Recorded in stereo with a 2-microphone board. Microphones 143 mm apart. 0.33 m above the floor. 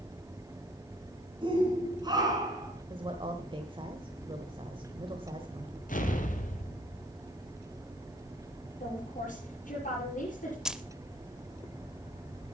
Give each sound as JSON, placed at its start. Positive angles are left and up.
{"t": 1.4, "sound": "a shout", "side_deg": -35, "distance_m": 3.5}
{"t": 2.9, "sound": "a woman speaking", "side_deg": -35, "distance_m": 1.2}
{"t": 5.9, "sound": "an explosion", "side_deg": 70, "distance_m": 1.5}
{"t": 8.8, "sound": "a woman speaking", "side_deg": 65, "distance_m": 7.0}
{"t": 10.7, "sound": "keys jangling", "side_deg": -5, "distance_m": 0.6}